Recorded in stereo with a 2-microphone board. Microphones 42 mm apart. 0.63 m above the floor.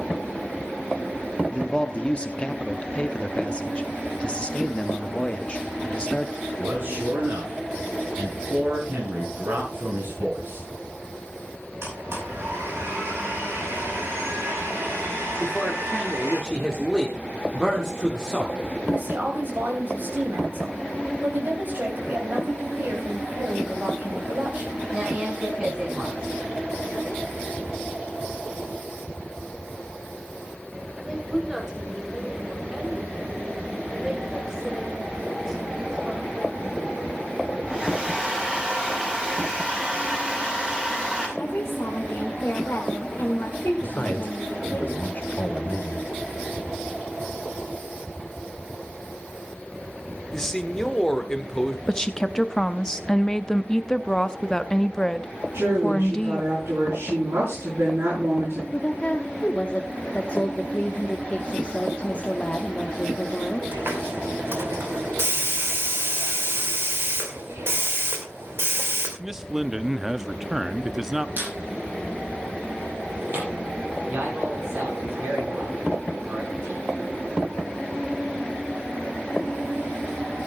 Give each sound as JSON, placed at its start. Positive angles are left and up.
{"t": 1.5, "sound": "a man speaking", "side_deg": 25, "distance_m": 0.9}
{"t": 6.4, "sound": "a man speaking", "side_deg": -60, "distance_m": 5.5}
{"t": 11.8, "sound": "a blender", "side_deg": -75, "distance_m": 6.0}
{"t": 15.4, "sound": "a man speaking", "side_deg": 5, "distance_m": 1.9}
{"t": 18.9, "sound": "a woman speaking", "side_deg": -50, "distance_m": 3.5}
{"t": 24.9, "sound": "a woman speaking", "side_deg": -25, "distance_m": 5.5}
{"t": 31.0, "sound": "a woman speaking", "side_deg": -10, "distance_m": 3.5}
{"t": 37.7, "sound": "a hair dryer", "side_deg": -20, "distance_m": 4.0}
{"t": 41.4, "sound": "a woman speaking", "side_deg": 50, "distance_m": 2.5}
{"t": 43.8, "sound": "a man speaking", "side_deg": 50, "distance_m": 2.0}
{"t": 50.3, "sound": "a man speaking", "side_deg": 15, "distance_m": 1.4}
{"t": 51.9, "sound": "a woman speaking", "side_deg": 15, "distance_m": 0.7}
{"t": 55.5, "sound": "a woman speaking", "side_deg": -80, "distance_m": 8.0}
{"t": 58.7, "sound": "a woman speaking", "side_deg": 35, "distance_m": 1.0}
{"t": 63.7, "sound": "a hiss", "side_deg": -65, "distance_m": 2.5}
{"t": 69.2, "sound": "a man speaking", "side_deg": -10, "distance_m": 0.6}
{"t": 71.4, "sound": "a squeak", "side_deg": -55, "distance_m": 7.5}
{"t": 74.1, "sound": "a man speaking", "side_deg": -55, "distance_m": 7.0}